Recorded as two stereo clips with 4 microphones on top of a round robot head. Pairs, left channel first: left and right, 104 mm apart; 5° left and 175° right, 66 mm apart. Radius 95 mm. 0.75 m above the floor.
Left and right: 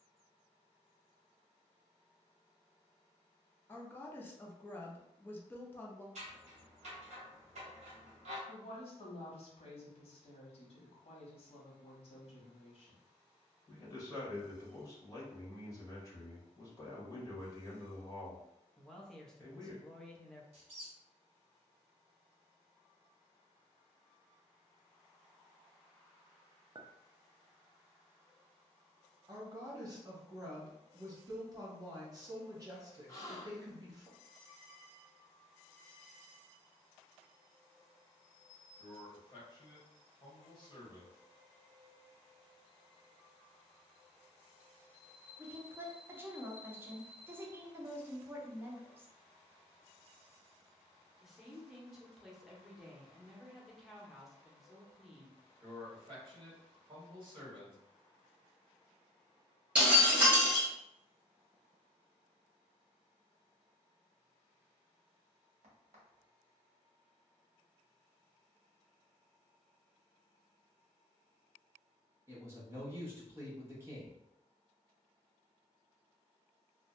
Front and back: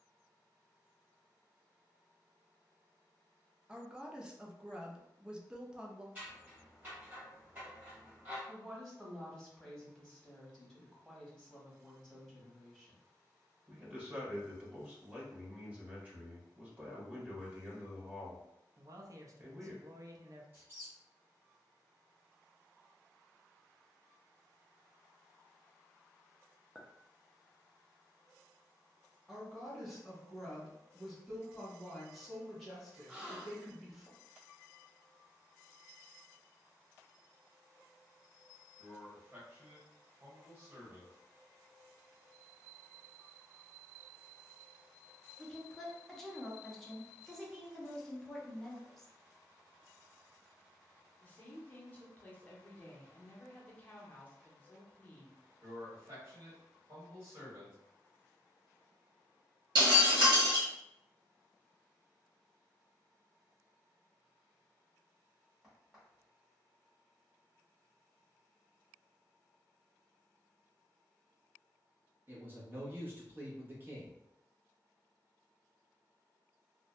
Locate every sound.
3.7 s a woman speaking: 125° left, 0.6 m
6.2 s scissors: 105° right, 1.2 m
8.5 s a woman speaking: 100° left, 0.9 m
13.7 s a man speaking: 130° left, 1.4 m
18.8 s a man speaking: 175° left, 0.6 m
20.5 s a squeak: 110° right, 0.7 m
26.8 s a clink: 80° right, 0.5 m
29.3 s a woman speaking: 85° right, 1.2 m
33.1 s a gasp: 120° left, 0.9 m
38.8 s a man speaking: 130° left, 1.2 m
45.4 s a woman speaking: 70° right, 0.7 m
51.2 s a woman speaking: 5° right, 0.9 m
55.6 s a man speaking: 120° right, 1.5 m
59.8 s breaking glass: 170° right, 1.2 m
65.6 s a crack: 90° right, 0.9 m
72.3 s a man speaking: 140° right, 1.1 m